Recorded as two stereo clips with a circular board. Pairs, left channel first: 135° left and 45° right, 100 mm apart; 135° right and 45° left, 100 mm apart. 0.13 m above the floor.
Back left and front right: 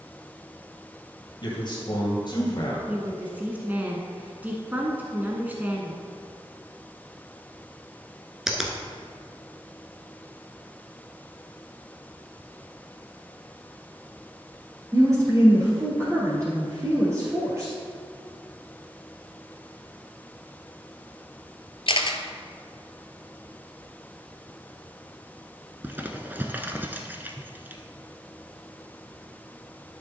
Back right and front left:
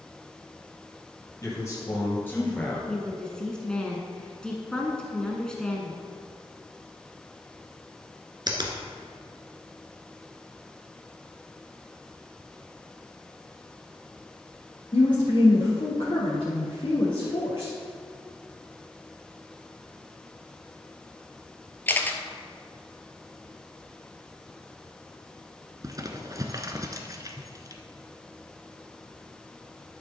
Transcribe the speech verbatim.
If we swallow too fast, he's a deceased man, defunct in understanding. You must be in the full current and feel its force.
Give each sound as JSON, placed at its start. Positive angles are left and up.
{"t": 1.4, "sound": "a man speaking", "azimuth_deg": 165, "distance_m": 3.5}
{"t": 2.9, "sound": "a woman speaking", "azimuth_deg": -70, "distance_m": 1.1}
{"t": 8.5, "sound": "a finger snap", "azimuth_deg": 40, "distance_m": 1.3}
{"t": 14.9, "sound": "a woman speaking", "azimuth_deg": -105, "distance_m": 2.5}
{"t": 21.9, "sound": "a camera shutter", "azimuth_deg": 155, "distance_m": 0.8}
{"t": 25.8, "sound": "crumpling", "azimuth_deg": 15, "distance_m": 0.7}